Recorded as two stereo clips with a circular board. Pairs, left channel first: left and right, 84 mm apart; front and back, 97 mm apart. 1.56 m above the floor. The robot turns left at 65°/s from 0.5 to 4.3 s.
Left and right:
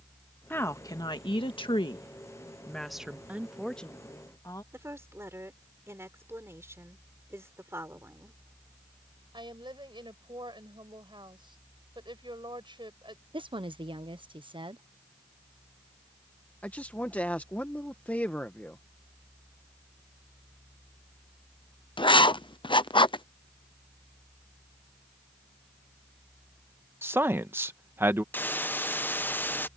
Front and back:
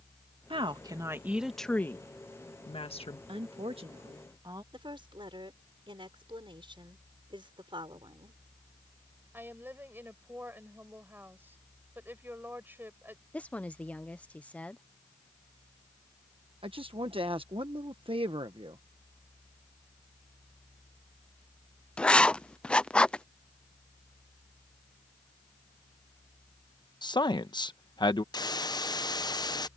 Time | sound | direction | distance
0.5 | a woman speaking | 155° left | ?
3.3 | a woman speaking | 160° right | ?
4.7 | a woman speaking | 150° right | ?
9.3 | a woman speaking | 110° right | ?
13.3 | a woman speaking | 75° right | ?
16.6 | a man speaking | 160° left | ?
22.0 | writing | 80° left | ?
27.0 | a man speaking | 30° right | ?
28.3 | a hiss | 25° left | ?